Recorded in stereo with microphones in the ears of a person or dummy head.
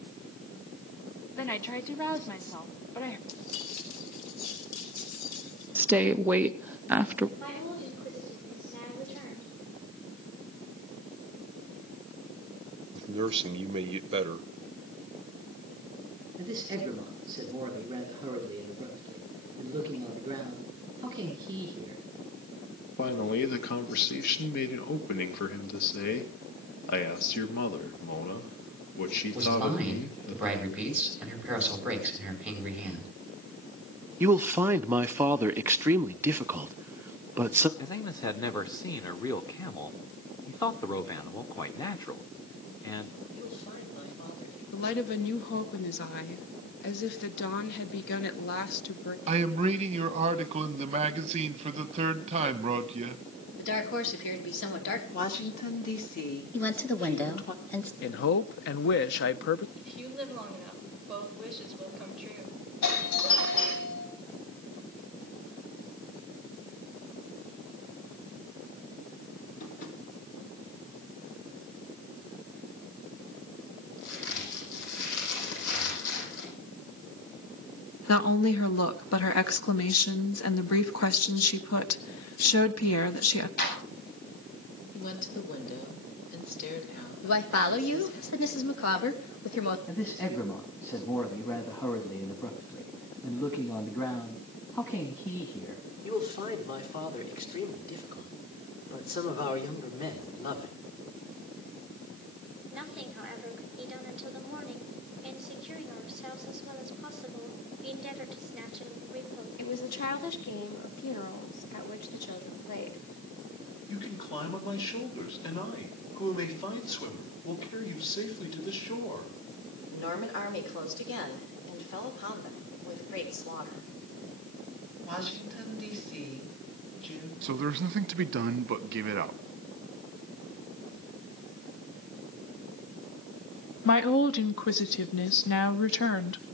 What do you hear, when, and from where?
1.3 s a woman speaking: 10° left (ahead or behind), 1.4 m
3.3 s keys jangling: 85° left, 4 m
5.8 s a woman speaking: 15° right (ahead or behind), 0.7 m
7.4 s a woman speaking: 5° left (ahead or behind), 6.5 m
12.9 s a man speaking: 35° right (ahead or behind), 0.9 m
16.4 s a man speaking: 25° right (ahead or behind), 4.5 m
23.0 s a man speaking: 50° left (ahead or behind), 1.6 m
29.3 s a man speaking: 10° right (ahead or behind), 5 m
34.2 s a man speaking: 15° right (ahead or behind), 0.6 m
37.8 s a man speaking: 25° left (ahead or behind), 0.7 m
43.3 s a man speaking: 35° left (ahead or behind), 5.5 m
44.7 s a woman speaking: 50° left (ahead or behind), 1.5 m
49.3 s a man speaking: 40° right (ahead or behind), 1.1 m
53.6 s a woman speaking: 65° left (ahead or behind), 3.5 m
55.1 s a woman speaking: 50° left (ahead or behind), 2.5 m
56.5 s a woman speaking: 5° left (ahead or behind), 1.6 m
58.0 s a man speaking: 60° left (ahead or behind), 0.6 m
59.8 s a woman speaking: 5° right (ahead or behind), 6.5 m
62.8 s a doorbell: 75° left (ahead or behind), 6.5 m
69.6 s tapping: 45° left (ahead or behind), 4.5 m
74.0 s a crack: 80° left, 10 m
78.1 s a woman speaking: 75° left (ahead or behind), 1.2 m
83.6 s a clap: 45° left (ahead or behind), 8.5 m
84.9 s a woman speaking: 45° left (ahead or behind), 6 m
87.2 s a woman speaking: 85° left, 2 m
89.9 s a man speaking: 20° left (ahead or behind), 2 m
96.0 s a man speaking: 50° left (ahead or behind), 4 m
102.7 s a woman speaking: 5° right (ahead or behind), 3.5 m
109.6 s a woman speaking: 55° left (ahead or behind), 2.5 m
113.9 s a man speaking: 20° left (ahead or behind), 5 m
119.9 s a woman speaking: 75° left (ahead or behind), 4.5 m
125.0 s a woman speaking: 5° right (ahead or behind), 9.5 m
127.4 s a man speaking: 60° right (ahead or behind), 0.7 m
133.8 s a woman speaking: 70° left (ahead or behind), 0.8 m